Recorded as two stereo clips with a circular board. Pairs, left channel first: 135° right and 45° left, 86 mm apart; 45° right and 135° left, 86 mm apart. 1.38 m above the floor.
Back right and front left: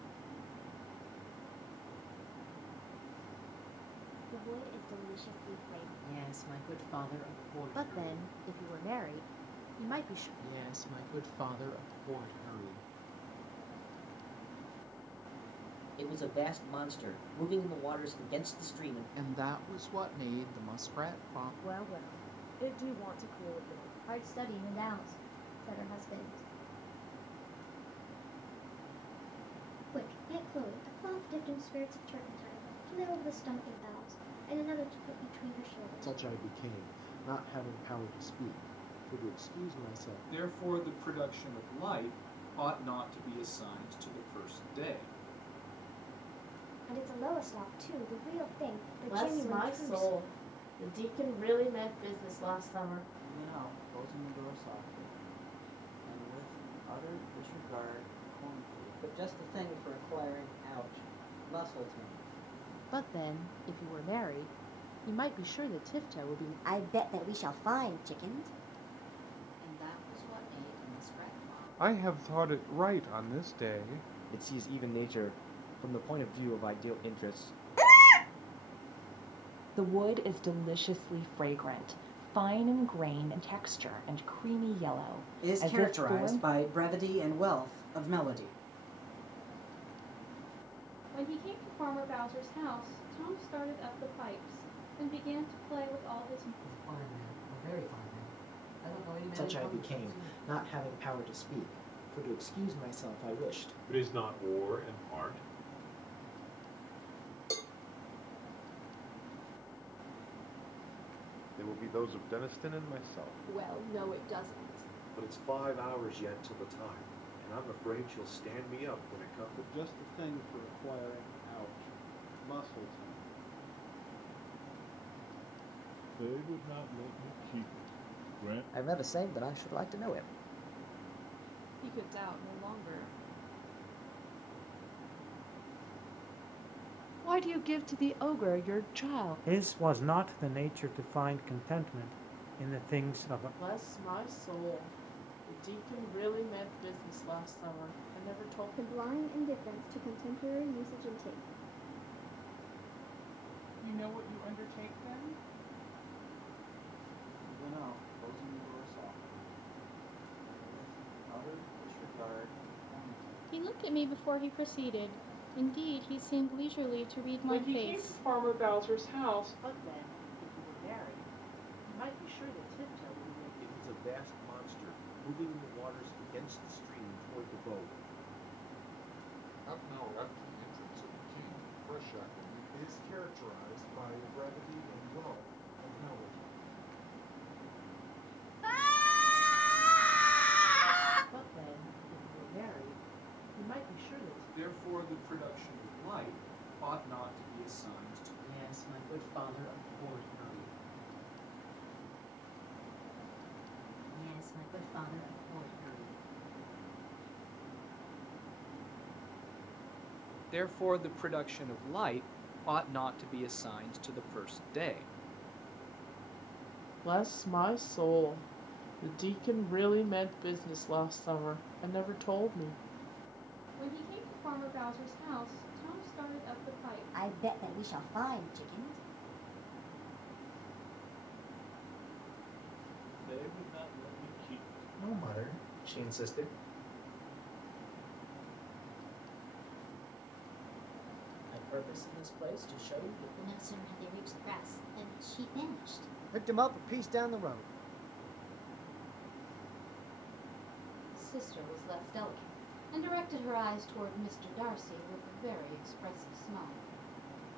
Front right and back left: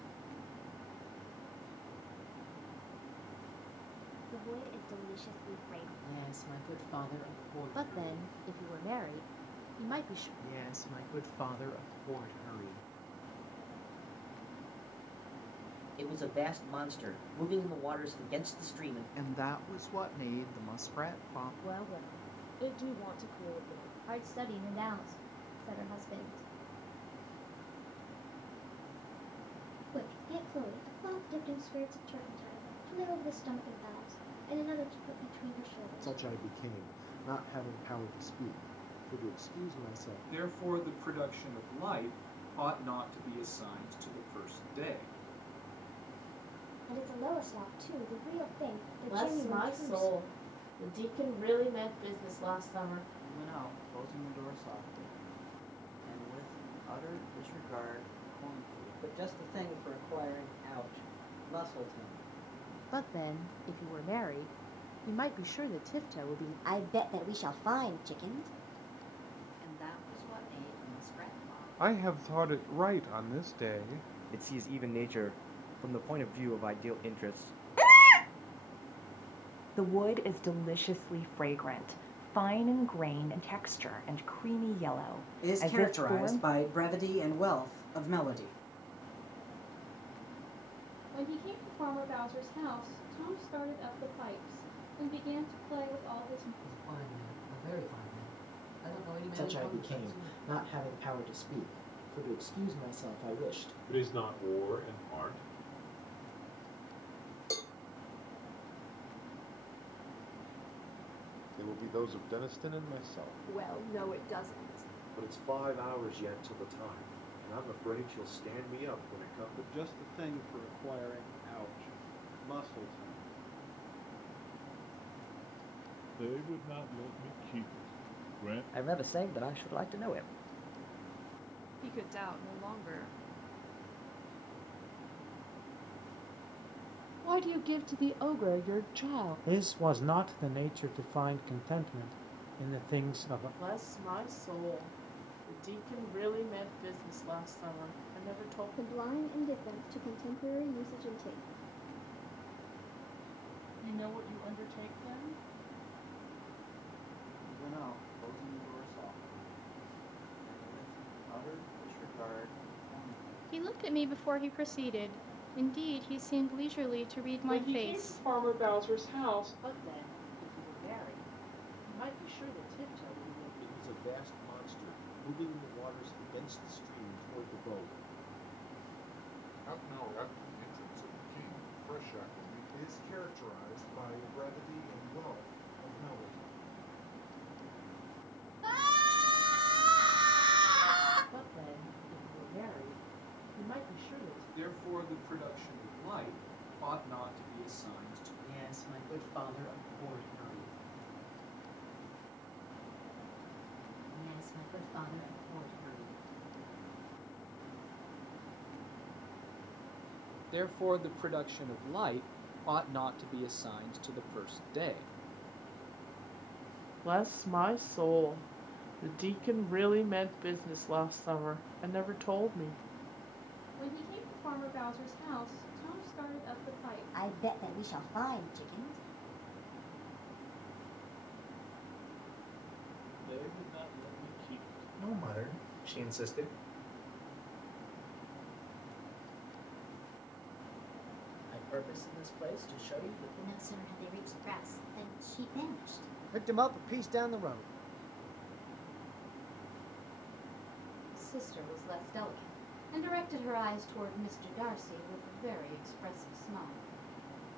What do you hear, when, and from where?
4.3 s a woman speaking: 40° left, 1.8 m
6.0 s a woman speaking: 80° right, 1.1 m
7.8 s a woman speaking: 95° left, 0.8 m
10.4 s a woman speaking: 10° left, 0.8 m
16.0 s a man speaking: 150° right, 1.5 m
19.2 s a woman speaking: 10° left, 0.6 m
21.6 s a woman speaking: 75° right, 0.9 m
24.1 s a woman speaking: 175° right, 0.7 m
29.9 s a woman speaking: 115° left, 2.5 m
36.0 s a man speaking: 95° right, 1.0 m
40.3 s a man speaking: 170° right, 2.5 m
46.9 s a woman speaking: 125° left, 1.6 m
49.1 s a woman speaking: 115° left, 2.5 m
53.3 s a man speaking: 55° left, 1.5 m
59.0 s a man speaking: 85° left, 1.9 m
62.9 s a woman speaking: 95° right, 0.6 m
66.7 s a woman speaking: 95° left, 0.9 m
69.6 s a woman speaking: 30° left, 2.5 m
71.8 s a man speaking: 90° left, 0.5 m
74.3 s a man speaking: 160° right, 0.7 m
77.8 s a baby crying: 100° right, 0.7 m
79.8 s a woman speaking: 20° left, 0.8 m
85.4 s a man speaking: 5° left, 1.5 m
91.1 s a woman speaking: 120° left, 1.4 m
96.6 s a man speaking: 110° left, 4 m
99.3 s a man speaking: 135° left, 2 m
103.9 s a man speaking: 40° right, 1.6 m
107.5 s a cowbell: 90° right, 0.5 m
111.6 s a man speaking: 115° left, 0.7 m
113.5 s a woman speaking: 15° left, 1.4 m
115.2 s a man speaking: 140° left, 2.5 m
119.6 s a man speaking: 145° right, 1.1 m
126.2 s a man speaking: 55° left, 0.6 m
128.7 s a man speaking: 105° right, 0.6 m
131.8 s a woman speaking: 55° left, 0.8 m
137.2 s a woman speaking: 140° left, 0.6 m
139.5 s a man speaking: 110° left, 0.6 m
143.6 s a woman speaking: 170° right, 1.5 m
148.8 s a woman speaking: 10° right, 0.7 m
153.8 s a woman speaking: 100° left, 2.5 m
157.5 s a man speaking: 20° left, 1.9 m
163.5 s a woman speaking: 130° right, 0.7 m
167.5 s a woman speaking: 105° left, 4 m
169.6 s a woman speaking: 110° left, 3.5 m
173.6 s a man speaking: 25° right, 0.9 m
179.7 s a man speaking: 15° left, 1.9 m
182.7 s a man speaking: 5° left, 1.8 m
188.6 s a shout: 155° left, 1.0 m
191.3 s a woman speaking: 100° left, 1.5 m
194.6 s a man speaking: 95° left, 2.5 m
198.4 s a woman speaking: 45° left, 3.5 m
204.1 s a woman speaking: 95° left, 3 m
210.5 s a man speaking: 145° left, 0.5 m
217.1 s a woman speaking: 155° right, 0.9 m
223.8 s a woman speaking: 5° left, 1.3 m
227.1 s a woman speaking: straight ahead, 1.9 m
233.3 s a man speaking: 120° left, 2.5 m
235.0 s a man speaking: 165° right, 1.7 m
241.5 s a man speaking: 30° left, 2.5 m
243.4 s a woman speaking: 70° left, 2 m
246.3 s a man speaking: 90° left, 0.5 m
251.1 s a woman speaking: 80° left, 2.5 m